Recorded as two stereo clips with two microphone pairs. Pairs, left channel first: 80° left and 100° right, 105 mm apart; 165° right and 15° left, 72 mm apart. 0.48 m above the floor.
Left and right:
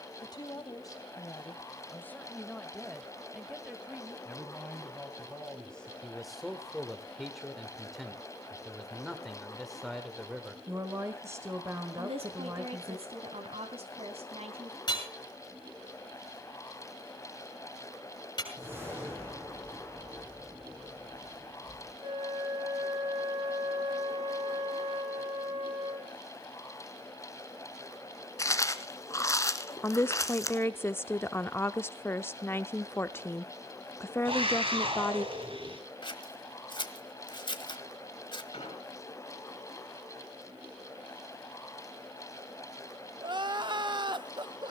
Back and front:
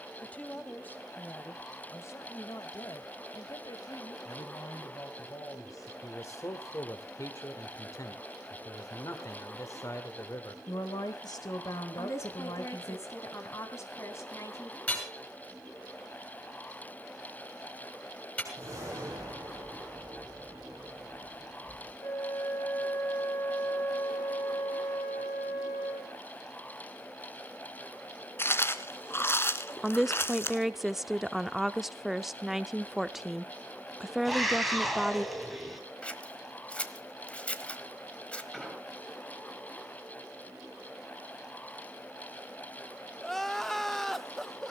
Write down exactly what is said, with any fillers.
The two others, he added, are certainly not dead, and get their thing. Never mind about the bodies. He was so full of hatred and contempt that there was nothing on this side of the river. Your life is still bound up to the life of this existed on August first, nineteen... On this point there existed, on August first, nineteen fourteen, a fairly definite body...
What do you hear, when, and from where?
0.2 s a woman speaking: 125° left, 2 m; by 4.2 s 170° right, 1.8 m
4.2 s a man speaking: 165° left, 3 m
6.0 s a man speaking: 175° left, 1.6 m
10.7 s a woman speaking: 160° right, 1.6 m
12.0 s a woman speaking: 115° right, 3 m
14.9 s hammering: 130° left, 6 m
18.5 s a whoosh: 30° right, 8 m
22.0 s a flute: 135° right, 9.5 m
28.4 s chewing: 140° left, 1.0 m
29.8 s a woman speaking: 85° left, 0.7 m
34.2 s a scream: 70° right, 3.5 m
36.0 s scissors: 125° left, 1.4 m
38.5 s an explosion: 110° left, 4 m
43.2 s crying: 75° right, 0.6 m